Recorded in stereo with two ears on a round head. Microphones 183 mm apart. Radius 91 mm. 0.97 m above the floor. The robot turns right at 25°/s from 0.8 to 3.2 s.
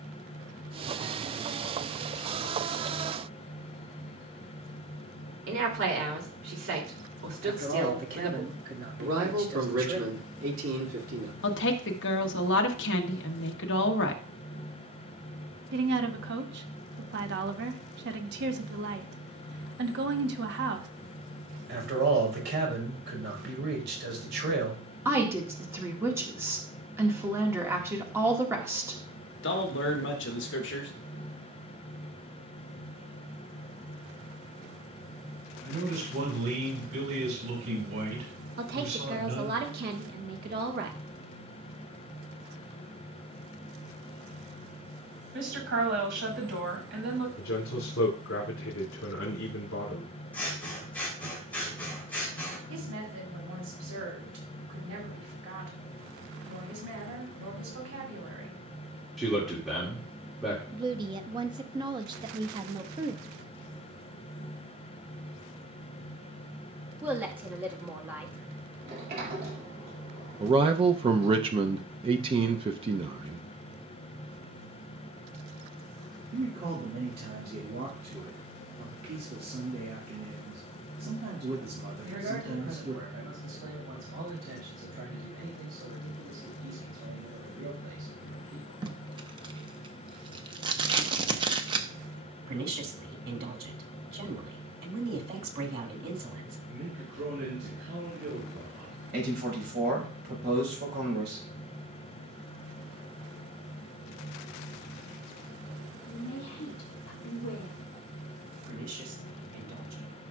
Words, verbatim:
In our play hours, she sate or stood After still all, the cabin could not be Arrival from Richmond, eighteen fifty-nine. I'll take the girls a lot of candy and make it all right. Getting out of a coach, replied Oliver, shedding tears of delight, and going into a house. After all, the cabin could not be reached as the trail. I did the three witches, and Philander acted all the rest. Donald learned much of the scriptures. I noticed one lean, bilious looking white. I'll take the girls a lot of candy and make it all right. Mister Carlyle shut the door and then looked. A gentle slope gravitated to an uneven bottom. His method, when once observed, could never be forgotten, nor his manner, nor his vocabulary. She looked at them. Back. Moody at once acknowledged that we had no proof. We'll let him a little more light. Arrival from Richmond, eighteen fifty-nine. He recalled the many times he had walked to it on peaceful Sunday afternoons, sometimes with his mother, in regard to the present work, I must disclaim at once all intentions of trying to do anything so ridiculously easy as finding out the real place of real people. Perniciously indulgent, generally, and when the effects break out in insolence. eighteen forty-four, proposed for Congress. We may hate, but beware. Perniciously indulgent,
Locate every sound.
5.5 s a woman speaking: 65° right (ahead or behind), 3 m
7.4 s a man speaking: 45° right (ahead or behind), 2.0 m
9.0 s a man speaking: 80° right, 2.5 m
11.4 s a woman speaking: 60° left (ahead or behind), 1.2 m
15.7 s a woman speaking: 55° right (ahead or behind), 1.1 m
21.7 s a man speaking: 60° right (ahead or behind), 4.5 m
25.1 s a woman speaking: 10° right (ahead or behind), 1.8 m
29.4 s a man speaking: 60° left (ahead or behind), 1.4 m
35.6 s a man speaking: 75° right (ahead or behind), 6 m
38.6 s a woman speaking: 50° right (ahead or behind), 1.3 m
45.3 s a woman speaking: 60° right (ahead or behind), 6 m
47.4 s a man speaking: 75° left (ahead or behind), 3 m
50.3 s scissors: 10° left (ahead or behind), 3.5 m
52.7 s a woman speaking: 80° right, 5.5 m
59.2 s a man speaking: centre (ahead or behind), 2 m
60.7 s a woman speaking: 25° right (ahead or behind), 0.7 m
67.0 s a woman speaking: 10° right (ahead or behind), 1.5 m
68.8 s a sliding door: 45° right (ahead or behind), 2.5 m
70.4 s a man speaking: 25° right (ahead or behind), 0.5 m
76.3 s a man speaking: 50° right (ahead or behind), 2.0 m
82.0 s a man speaking: 85° right, 5 m
88.8 s tape being pulled: 25° right (ahead or behind), 0.8 m
92.5 s a woman speaking: 50° right (ahead or behind), 2 m
96.7 s a man speaking: 65° right (ahead or behind), 4 m
99.1 s a man speaking: 55° right (ahead or behind), 4.5 m
106.1 s a woman speaking: 55° left (ahead or behind), 2.5 m
108.7 s a woman speaking: 85° right, 5.5 m